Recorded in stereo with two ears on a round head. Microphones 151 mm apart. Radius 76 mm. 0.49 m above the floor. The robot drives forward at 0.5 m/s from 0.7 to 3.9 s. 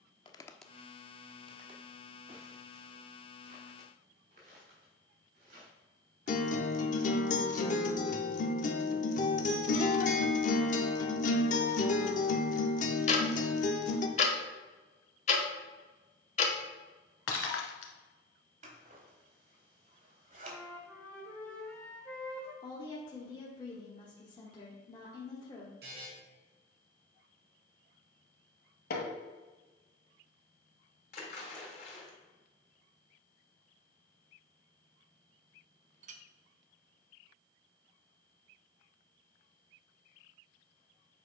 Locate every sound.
0.2 s footsteps: 30° left (ahead or behind), 0.5 m; by 6.9 s 55° right (ahead or behind), 5 m
6.3 s a guitar: 50° left (ahead or behind), 0.8 m
13.1 s ticking: 45° left (ahead or behind), 1.1 m
17.3 s breaking glass: 80° left, 1.4 m
18.6 s scissors: 40° right (ahead or behind), 1.6 m
20.5 s a flute: 10° left (ahead or behind), 1.8 m
22.6 s a woman speaking: 30° left (ahead or behind), 1.4 m
25.8 s a buzzer: 65° right (ahead or behind), 2.5 m
28.9 s hammering: 60° left (ahead or behind), 2 m
31.1 s a splash: 50° left (ahead or behind), 2.5 m
36.0 s a clink: 45° right (ahead or behind), 0.8 m